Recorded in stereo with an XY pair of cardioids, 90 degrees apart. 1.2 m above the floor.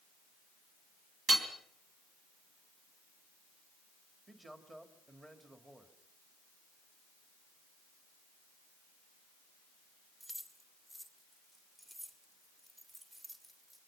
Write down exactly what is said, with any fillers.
He jumped up and ran to the horse.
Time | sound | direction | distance
1.3 | hammering | 65° right | 4 m
4.3 | a man speaking | 20° right | 3 m
10.2 | keys jangling | 20° right | 2.0 m